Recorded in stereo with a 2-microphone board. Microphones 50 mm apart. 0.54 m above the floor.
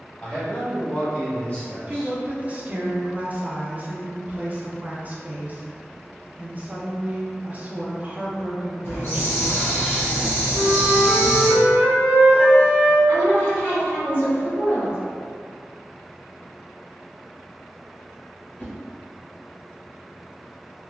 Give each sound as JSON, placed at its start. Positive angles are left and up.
{"t": 0.2, "sound": "a man speaking", "side_deg": 30, "distance_m": 1.6}
{"t": 1.9, "sound": "a woman speaking", "side_deg": -35, "distance_m": 0.7}
{"t": 8.8, "sound": "a hiss", "side_deg": 55, "distance_m": 1.4}
{"t": 10.5, "sound": "a flute", "side_deg": -65, "distance_m": 1.5}
{"t": 13.1, "sound": "a woman speaking", "side_deg": 50, "distance_m": 1.6}
{"t": 18.6, "sound": "a whoosh", "side_deg": 50, "distance_m": 1.2}